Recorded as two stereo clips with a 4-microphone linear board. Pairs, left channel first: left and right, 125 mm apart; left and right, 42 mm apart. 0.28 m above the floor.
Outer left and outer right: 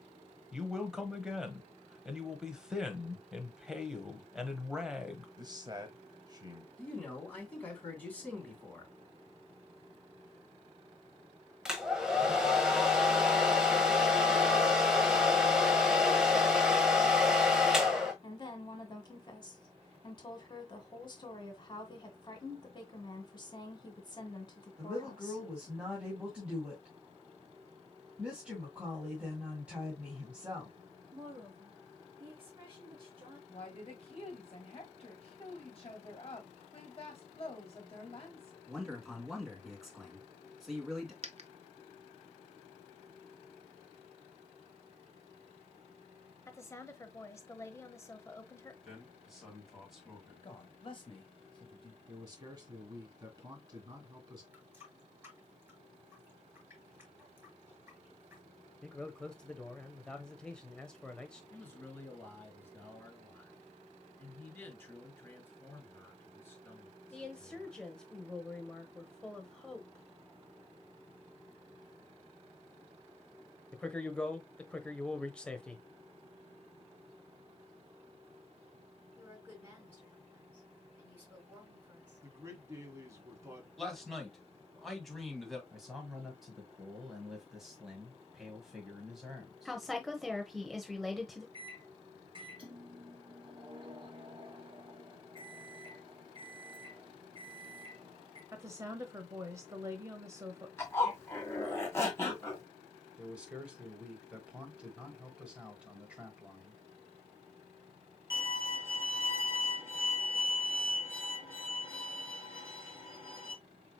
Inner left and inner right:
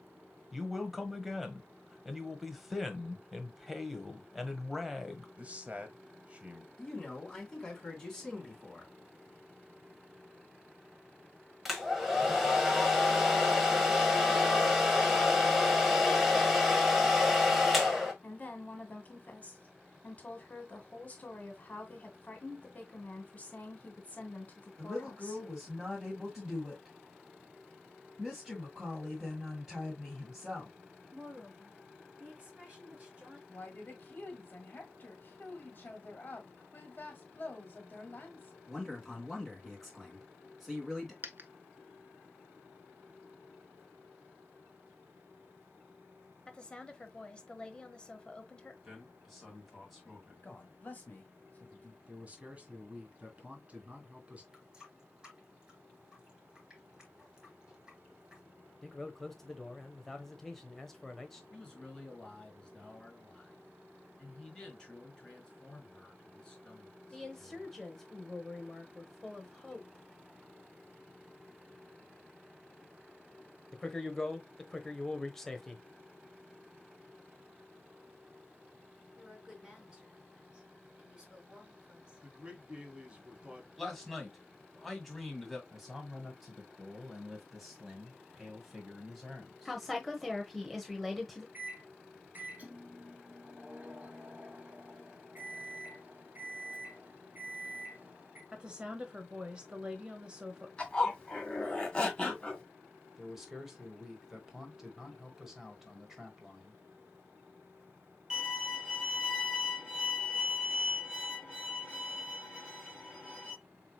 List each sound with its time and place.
0.5 s a man speaking: 5° right (ahead or behind), 1.2 m
5.4 s a man speaking: 30° right (ahead or behind), 1.1 m
6.8 s a man speaking: 10° left (ahead or behind), 3 m
11.7 s a hair dryer: 5° right (ahead or behind), 1.5 m
18.2 s a woman speaking: 35° left (ahead or behind), 2.0 m
24.8 s a woman speaking: 10° right (ahead or behind), 2.5 m
31.1 s a woman speaking: 30° right (ahead or behind), 2.5 m
33.5 s a woman speaking: 40° left (ahead or behind), 2.0 m
38.7 s a man speaking: centre (ahead or behind), 3 m
41.2 s a dropped coin: 55° right (ahead or behind), 0.7 m
46.5 s a woman speaking: 20° left (ahead or behind), 1.0 m
48.8 s a man speaking: centre (ahead or behind), 2.5 m
50.4 s a man speaking: 40° left (ahead or behind), 1.8 m
52.1 s a man speaking: 30° right (ahead or behind), 2.5 m
54.5 s a running tap: 15° right (ahead or behind), 3.5 m
58.8 s a man speaking: 5° left (ahead or behind), 0.9 m
61.5 s a man speaking: 15° left (ahead or behind), 4 m
67.1 s a woman speaking: 5° left (ahead or behind), 1.1 m
73.7 s a man speaking: 10° left (ahead or behind), 0.9 m
79.2 s a woman speaking: 15° right (ahead or behind), 4 m
82.2 s a man speaking: 25° right (ahead or behind), 2 m
83.8 s a man speaking: centre (ahead or behind), 2 m
85.7 s a man speaking: 5° right (ahead or behind), 1.4 m
89.7 s a woman speaking: centre (ahead or behind), 1.1 m
91.5 s a microwave: 40° right (ahead or behind), 1.2 m
98.5 s a woman speaking: 25° right (ahead or behind), 1.0 m
100.8 s a zipper: 20° left (ahead or behind), 2 m
103.2 s a man speaking: 10° right (ahead or behind), 1.6 m
108.3 s a violin: 20° right (ahead or behind), 4 m